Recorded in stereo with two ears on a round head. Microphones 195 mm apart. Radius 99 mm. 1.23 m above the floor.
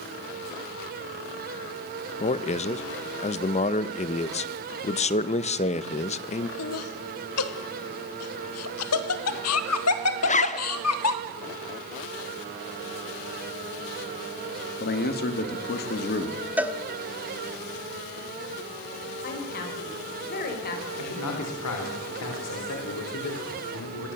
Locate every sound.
2.2 s a man speaking: 30° left (ahead or behind), 1.1 m
6.6 s laughter: 75° left (ahead or behind), 2 m
10.2 s a zipper: 35° left (ahead or behind), 1.0 m
14.8 s a man speaking: 50° left (ahead or behind), 2.5 m
16.6 s a cowbell: 5° right (ahead or behind), 1.1 m
19.2 s a woman speaking: 45° left (ahead or behind), 5 m
21.0 s a man speaking: 80° left, 3.5 m